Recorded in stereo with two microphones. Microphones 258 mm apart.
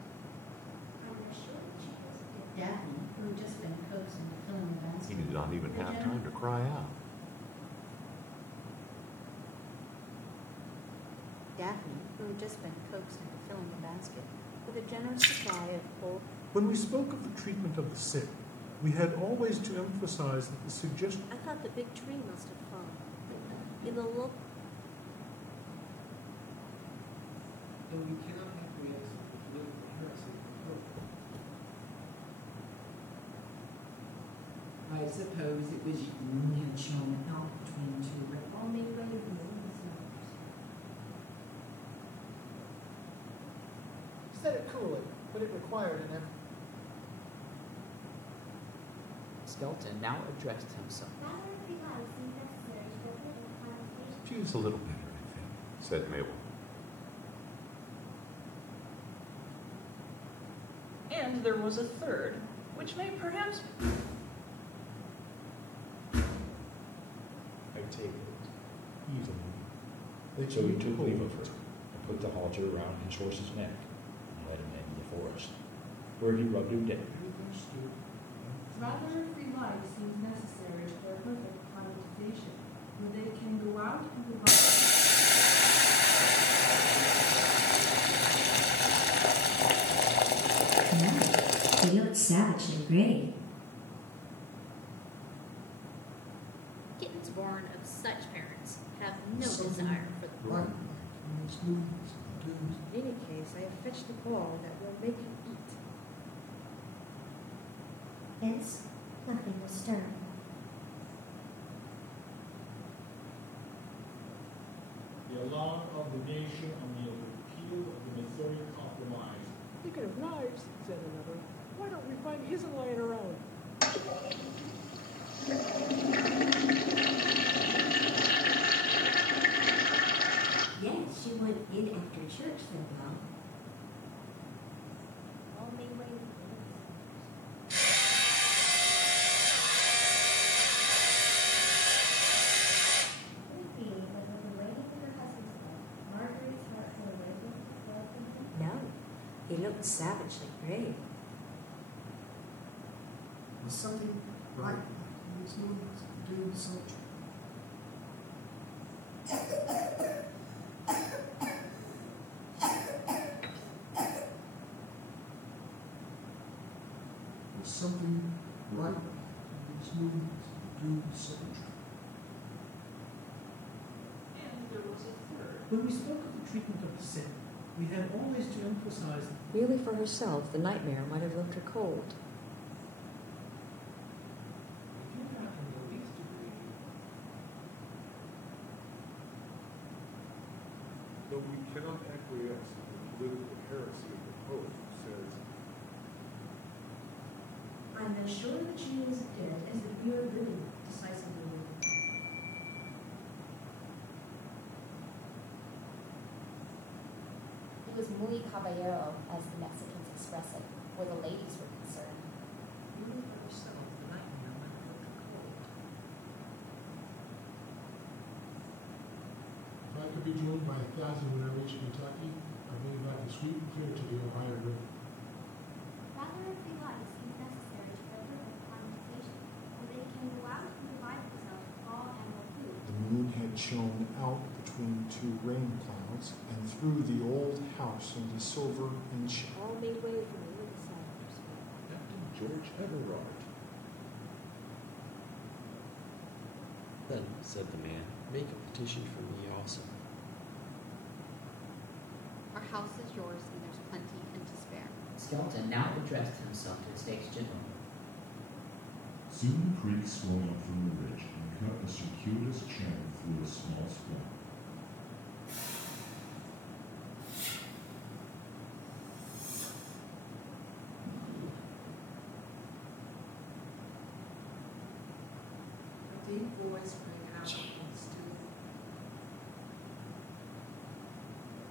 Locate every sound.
1.0 s a woman speaking: 30° right (ahead or behind), 3.5 m
2.5 s a woman speaking: 45° left (ahead or behind), 6 m
5.1 s a man speaking: 5° right (ahead or behind), 0.8 m
11.6 s a woman speaking: 10° right (ahead or behind), 0.9 m
15.2 s a splash: 50° right (ahead or behind), 0.7 m
16.5 s a man speaking: 10° right (ahead or behind), 0.9 m
21.3 s a woman speaking: centre (ahead or behind), 0.9 m
23.3 s tapping: 45° right (ahead or behind), 3 m
27.9 s a man speaking: 35° left (ahead or behind), 4 m
31.0 s a squeak: 20° right (ahead or behind), 1.3 m
34.9 s a woman speaking: 30° right (ahead or behind), 4.5 m
36.2 s a man speaking: 60° left (ahead or behind), 5.5 m
38.5 s a woman speaking: 50° right (ahead or behind), 3.5 m
44.3 s a man speaking: 15° right (ahead or behind), 1.6 m
49.5 s a man speaking: 15° right (ahead or behind), 0.7 m
51.2 s a woman speaking: 40° right (ahead or behind), 2 m
54.3 s a man speaking: 10° right (ahead or behind), 1.0 m
61.1 s a woman speaking: 5° right (ahead or behind), 1.5 m
63.8 s knocking: 65° left (ahead or behind), 2.5 m
67.7 s a man speaking: 20° left (ahead or behind), 1.3 m
70.5 s a man speaking: 25° right (ahead or behind), 1.4 m
77.0 s a man speaking: 40° left (ahead or behind), 1.8 m
78.7 s a woman speaking: 70° left (ahead or behind), 6 m
84.5 s boiling: 40° left (ahead or behind), 0.5 m
90.9 s a woman speaking: 65° right (ahead or behind), 5 m
97.0 s a woman speaking: 35° left (ahead or behind), 1.0 m
99.3 s a man speaking: 50° left (ahead or behind), 2.0 m
102.9 s a woman speaking: 40° left (ahead or behind), 1.1 m
108.4 s a woman speaking: 25° left (ahead or behind), 1.5 m
115.3 s a man speaking: 65° left (ahead or behind), 4 m
119.8 s a woman speaking: 5° left (ahead or behind), 0.8 m
123.8 s a toilet flushing: 35° left (ahead or behind), 0.6 m
130.8 s a woman speaking: 75° left (ahead or behind), 3.5 m
135.5 s a woman speaking: 5° right (ahead or behind), 1.9 m
137.7 s hammering: 50° right (ahead or behind), 1.3 m
143.5 s a woman speaking: 50° left (ahead or behind), 2.5 m
148.5 s a woman speaking: 10° left (ahead or behind), 1.5 m
153.6 s a man speaking: 75° left (ahead or behind), 3 m
159.3 s a cough: 5° right (ahead or behind), 3 m
163.4 s a piano: 35° left (ahead or behind), 0.8 m
167.5 s a man speaking: 60° right (ahead or behind), 4.5 m
174.3 s a woman speaking: 10° right (ahead or behind), 4 m
175.7 s a man speaking: 35° right (ahead or behind), 4 m
179.5 s a woman speaking: 15° right (ahead or behind), 0.8 m
184.9 s a man speaking: 25° right (ahead or behind), 4 m
191.3 s a man speaking: 10° right (ahead or behind), 1.3 m
197.9 s a woman speaking: 60° left (ahead or behind), 2.5 m
201.8 s a chime: 80° left, 1.8 m
207.9 s a woman speaking: 5° right (ahead or behind), 1.6 m
212.9 s a woman speaking: 65° right (ahead or behind), 1.9 m
219.8 s a man speaking: 70° left (ahead or behind), 3.5 m
226.1 s a woman speaking: centre (ahead or behind), 3 m
232.8 s a man speaking: 20° left (ahead or behind), 1.2 m
239.6 s a woman speaking: 20° right (ahead or behind), 0.8 m
241.9 s a man speaking: 35° right (ahead or behind), 0.9 m
247.1 s a man speaking: 40° left (ahead or behind), 1.0 m
252.5 s a woman speaking: 5° left (ahead or behind), 1.0 m
255.2 s a man speaking: 35° right (ahead or behind), 5 m
259.3 s a man speaking: 40° left (ahead or behind), 7 m
265.5 s a whoosh: 45° left (ahead or behind), 6.5 m
271.1 s a drawer: 45° right (ahead or behind), 1.9 m
276.1 s a woman speaking: 60° right (ahead or behind), 2.5 m
277.4 s whispering: 25° right (ahead or behind), 1.5 m